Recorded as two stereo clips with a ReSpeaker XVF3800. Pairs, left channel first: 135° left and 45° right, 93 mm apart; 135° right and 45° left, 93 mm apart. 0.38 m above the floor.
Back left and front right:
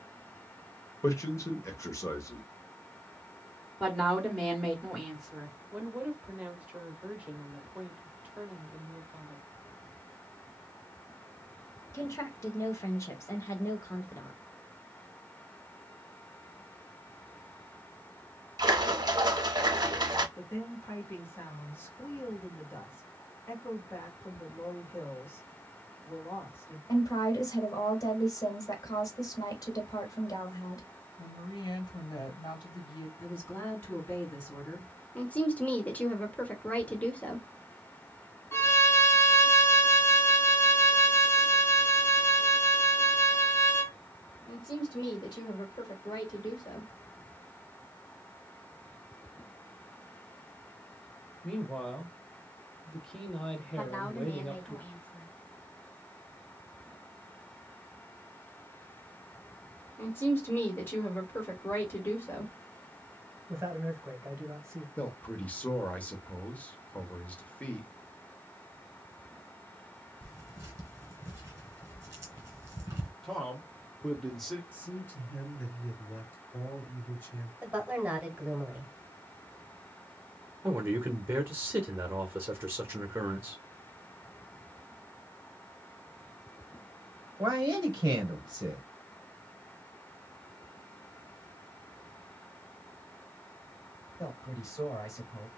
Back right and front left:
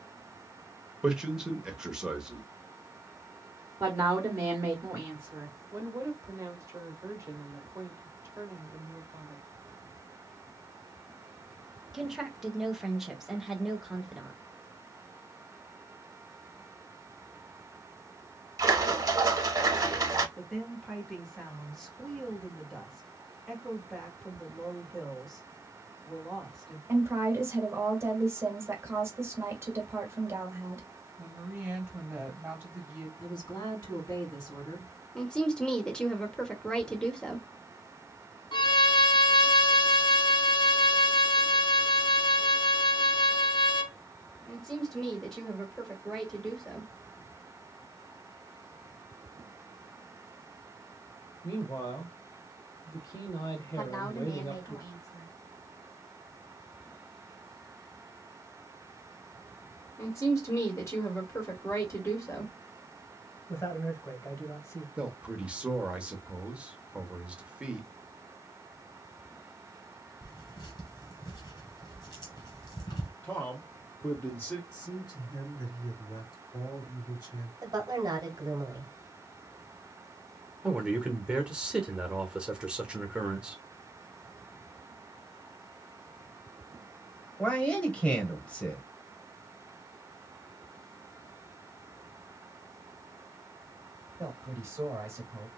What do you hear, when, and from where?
1.0 s a man speaking: 125° left, 0.9 m
3.8 s a woman speaking: 35° left, 1.2 m
5.7 s a woman speaking: 20° left, 1.1 m
11.9 s a woman speaking: 130° left, 0.9 m
18.6 s a splash: straight ahead, 0.7 m
20.4 s a woman speaking: 150° left, 1.4 m
26.9 s a woman speaking: 100° left, 1.3 m
31.2 s a woman speaking: 115° left, 1.7 m
33.2 s a woman speaking: 170° right, 2 m
35.1 s a woman speaking: 165° left, 0.9 m
38.5 s a violin: 165° right, 0.6 m
44.5 s a woman speaking: 140° left, 1.4 m
51.4 s a man speaking: 145° right, 1.2 m
53.8 s a woman speaking: 160° right, 1.4 m
60.0 s a woman speaking: 175° right, 1.8 m
63.5 s a man speaking: 95° right, 1.2 m
65.0 s a man speaking: 100° left, 0.9 m
70.2 s tearing paper: 105° right, 1.7 m
73.2 s a man speaking: 145° right, 1.0 m
74.7 s a man speaking: 170° right, 2.5 m
77.6 s a woman speaking: 25° left, 1.2 m
80.6 s a man speaking: 25° right, 0.8 m
87.4 s a man speaking: 80° right, 1.0 m
94.2 s a man speaking: 95° left, 1.4 m